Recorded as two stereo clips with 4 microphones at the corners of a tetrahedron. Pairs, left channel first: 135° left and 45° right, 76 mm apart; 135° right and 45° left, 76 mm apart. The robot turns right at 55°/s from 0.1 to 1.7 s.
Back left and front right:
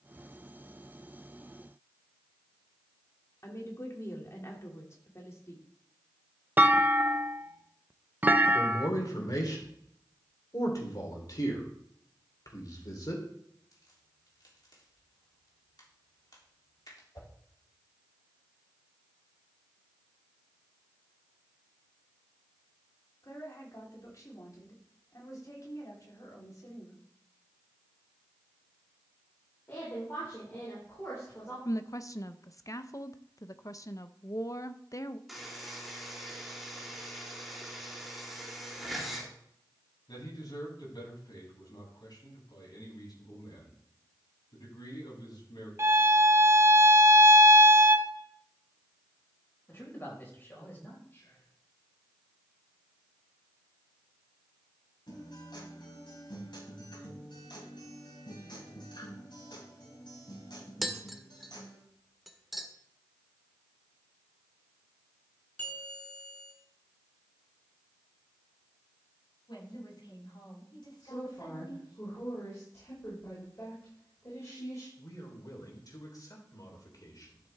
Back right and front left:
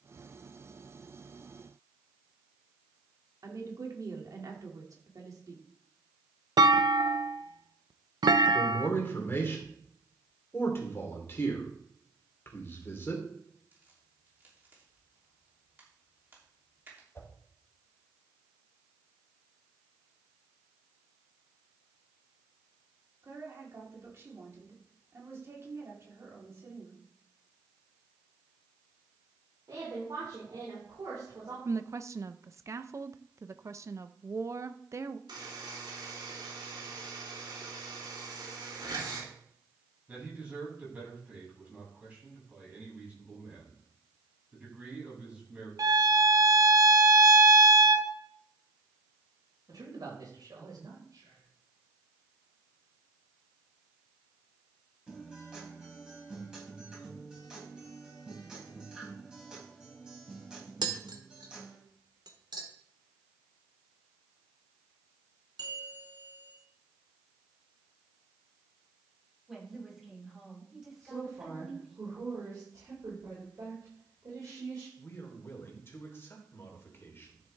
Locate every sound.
3.4 s a woman speaking: 85° left, 2.5 m
6.6 s a clunk: 20° left, 0.6 m
8.5 s a man speaking: 165° left, 3.5 m
13.7 s a crack: 110° left, 3 m
17.1 s a whoosh: 165° left, 4 m
23.2 s a woman speaking: 95° left, 3.5 m
29.7 s a woman speaking: 80° left, 5 m
31.6 s a woman speaking: 95° left, 0.7 m
35.3 s a buzzer: 40° left, 3.5 m
40.1 s a man speaking: 115° left, 7 m
45.8 s a violin: 5° left, 0.7 m
49.7 s a man speaking: 75° left, 5 m
51.1 s whispering: 75° left, 5.5 m
55.1 s a guitar: 125° left, 5.5 m
60.8 s tapping: 40° left, 1.3 m
65.6 s a bell: 65° left, 5 m
69.5 s a woman speaking: 125° left, 7 m
71.0 s a woman speaking: 85° left, 5 m
75.0 s a man speaking: 165° left, 3.5 m